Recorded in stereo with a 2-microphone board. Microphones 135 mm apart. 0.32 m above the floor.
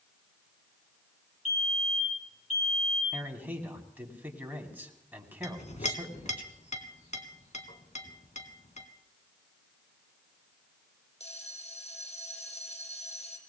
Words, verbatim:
Harry Haydock did figure eights, and Carol was certain that she...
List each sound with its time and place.
1.4 s a fire alarm: 60° left (ahead or behind), 5 m
3.1 s a man speaking: 15° right (ahead or behind), 2.5 m
5.4 s a clink: 60° left (ahead or behind), 1.6 m
11.2 s a bell: 55° left (ahead or behind), 2 m